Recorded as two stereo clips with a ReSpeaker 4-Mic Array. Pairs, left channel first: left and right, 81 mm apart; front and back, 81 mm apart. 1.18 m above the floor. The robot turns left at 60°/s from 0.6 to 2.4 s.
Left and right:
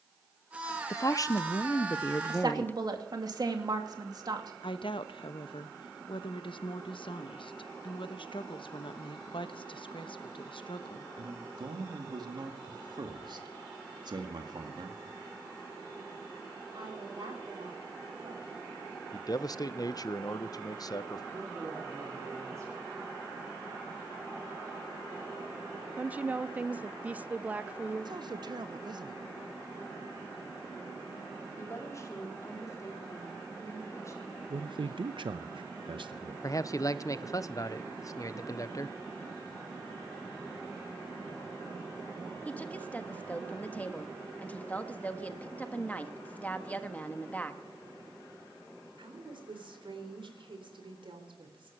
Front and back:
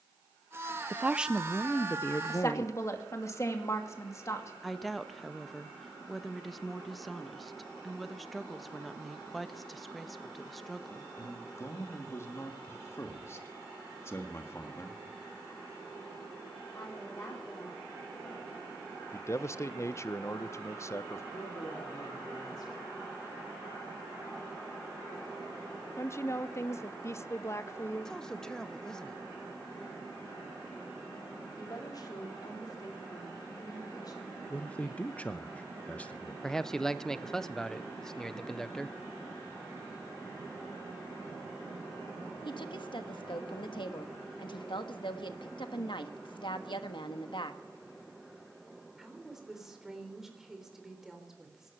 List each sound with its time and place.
0.9 s a woman speaking: 125° left, 0.7 m; by 2.8 s 35° left, 0.7 m
2.3 s a woman speaking: 45° right, 2.5 m; by 4.5 s 55° right, 2.5 m
4.6 s a woman speaking: 90° left, 0.9 m
11.2 s a man speaking: 60° right, 1.7 m
16.8 s a woman speaking: 60° right, 4 m
19.1 s a man speaking: 55° left, 0.6 m
21.3 s a man speaking: 40° right, 2.5 m
26.0 s a woman speaking: 30° right, 0.5 m
28.1 s a man speaking: 80° right, 1.0 m
31.6 s a woman speaking: 40° left, 3.5 m
34.5 s a man speaking: 75° right, 0.6 m
36.4 s a man speaking: 80° left, 0.6 m
42.5 s a woman speaking: 20° left, 1.4 m
49.0 s a woman speaking: 95° right, 3.5 m